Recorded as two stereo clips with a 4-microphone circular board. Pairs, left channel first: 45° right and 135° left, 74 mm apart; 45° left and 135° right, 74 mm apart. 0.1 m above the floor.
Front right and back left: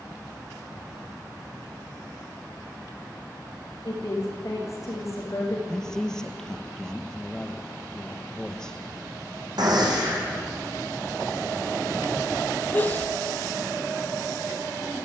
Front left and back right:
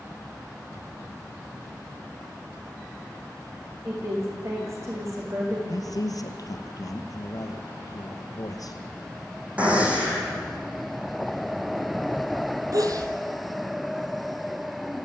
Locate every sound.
3.9 s a woman speaking: 90° right, 7 m
5.7 s a man speaking: 35° left, 2.5 m
9.6 s a gunshot: 150° left, 5.5 m
12.7 s a sneeze: 110° right, 2.5 m